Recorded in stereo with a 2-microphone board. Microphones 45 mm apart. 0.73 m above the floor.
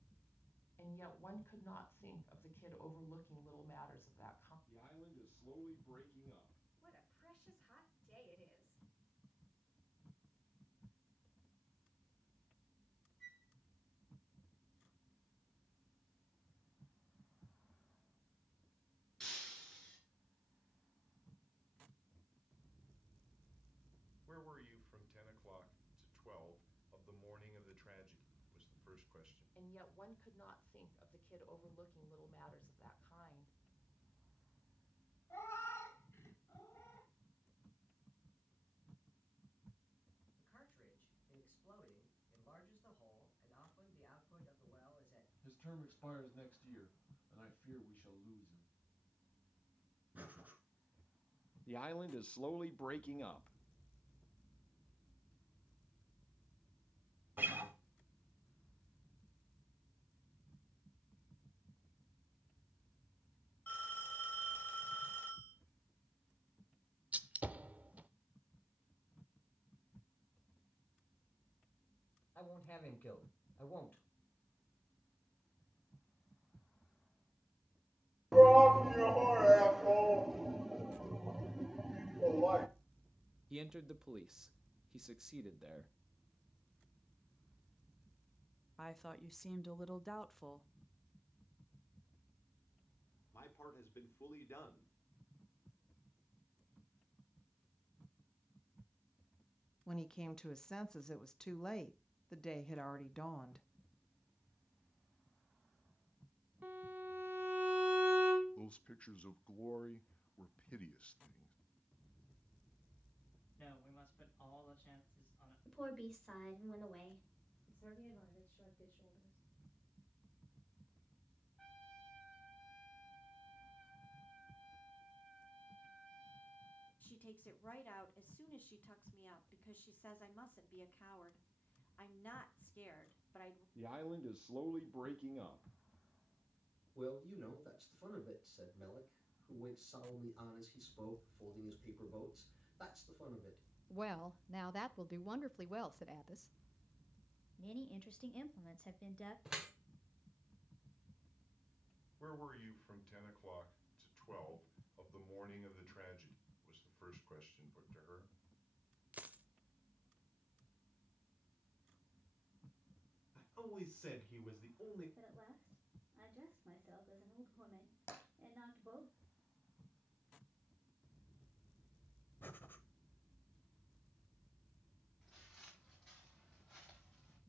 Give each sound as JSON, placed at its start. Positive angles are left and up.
{"t": 0.8, "sound": "a woman speaking", "side_deg": 65, "distance_m": 2.0}
{"t": 4.7, "sound": "a man speaking", "side_deg": 30, "distance_m": 5.5}
{"t": 6.8, "sound": "a woman speaking", "side_deg": 20, "distance_m": 6.5}
{"t": 13.2, "sound": "a flute", "side_deg": 10, "distance_m": 5.5}
{"t": 19.2, "sound": "breaking glass", "side_deg": 10, "distance_m": 3.0}
{"t": 24.3, "sound": "a man speaking", "side_deg": -15, "distance_m": 2.0}
{"t": 29.6, "sound": "a woman speaking", "side_deg": 30, "distance_m": 1.9}
{"t": 35.3, "sound": "a cat meowing", "side_deg": 90, "distance_m": 2.0}
{"t": 40.4, "sound": "a man speaking", "side_deg": 35, "distance_m": 6.5}
{"t": 45.4, "sound": "a man speaking", "side_deg": 35, "distance_m": 6.0}
{"t": 50.1, "sound": "breathing", "side_deg": -40, "distance_m": 2.5}
{"t": 51.7, "sound": "a man speaking", "side_deg": 25, "distance_m": 0.7}
{"t": 57.4, "sound": "a guitar", "side_deg": -50, "distance_m": 1.2}
{"t": 63.7, "sound": "a phone ringing", "side_deg": 45, "distance_m": 3.0}
{"t": 67.1, "sound": "a gunshot", "side_deg": -35, "distance_m": 0.6}
{"t": 72.3, "sound": "a man speaking", "side_deg": 45, "distance_m": 2.0}
{"t": 78.3, "sound": "a shout", "side_deg": -5, "distance_m": 0.7}
{"t": 83.5, "sound": "a man speaking", "side_deg": -15, "distance_m": 0.6}
{"t": 88.8, "sound": "a woman speaking", "side_deg": 5, "distance_m": 0.5}
{"t": 93.3, "sound": "a man speaking", "side_deg": 70, "distance_m": 1.9}
{"t": 99.9, "sound": "a woman speaking", "side_deg": 15, "distance_m": 0.5}
{"t": 106.6, "sound": "a violin", "side_deg": -40, "distance_m": 2.0}
{"t": 108.6, "sound": "a man speaking", "side_deg": 30, "distance_m": 0.5}
{"t": 113.6, "sound": "a man speaking", "side_deg": 35, "distance_m": 5.0}
{"t": 115.7, "sound": "a woman speaking", "side_deg": 10, "distance_m": 3.0}
{"t": 117.7, "sound": "a woman speaking", "side_deg": 35, "distance_m": 2.5}
{"t": 121.6, "sound": "a trumpet", "side_deg": 10, "distance_m": 4.0}
{"t": 127.0, "sound": "a woman speaking", "side_deg": 40, "distance_m": 1.4}
{"t": 133.8, "sound": "a man speaking", "side_deg": -20, "distance_m": 0.7}
{"t": 136.9, "sound": "a man speaking", "side_deg": -10, "distance_m": 4.5}
{"t": 143.9, "sound": "a woman speaking", "side_deg": 0, "distance_m": 0.5}
{"t": 147.6, "sound": "a woman speaking", "side_deg": 25, "distance_m": 0.9}
{"t": 149.4, "sound": "dripping", "side_deg": -10, "distance_m": 1.4}
{"t": 152.2, "sound": "a man speaking", "side_deg": 15, "distance_m": 3.5}
{"t": 159.1, "sound": "a dropped coin", "side_deg": -40, "distance_m": 0.5}
{"t": 163.3, "sound": "a man speaking", "side_deg": 20, "distance_m": 2.5}
{"t": 165.2, "sound": "a woman speaking", "side_deg": -30, "distance_m": 2.0}
{"t": 168.1, "sound": "tapping", "side_deg": 55, "distance_m": 3.0}
{"t": 172.4, "sound": "breathing", "side_deg": 55, "distance_m": 0.9}
{"t": 175.2, "sound": "footsteps", "side_deg": 10, "distance_m": 6.5}